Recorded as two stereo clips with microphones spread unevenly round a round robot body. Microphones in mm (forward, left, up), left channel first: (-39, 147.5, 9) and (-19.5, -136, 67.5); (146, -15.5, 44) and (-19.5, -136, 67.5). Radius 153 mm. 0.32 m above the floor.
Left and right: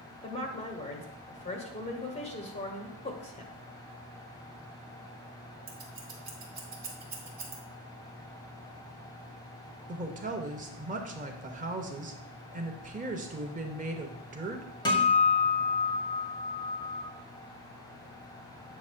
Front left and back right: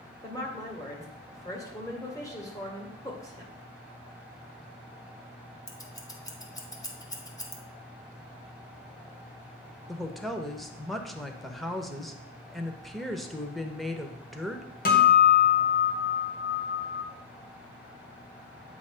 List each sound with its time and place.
0.2 s a woman speaking: 85° left, 1.6 m
5.7 s scissors: 25° right, 1.6 m
9.9 s a woman speaking: 35° right, 0.9 m
14.8 s a guitar: 30° left, 1.8 m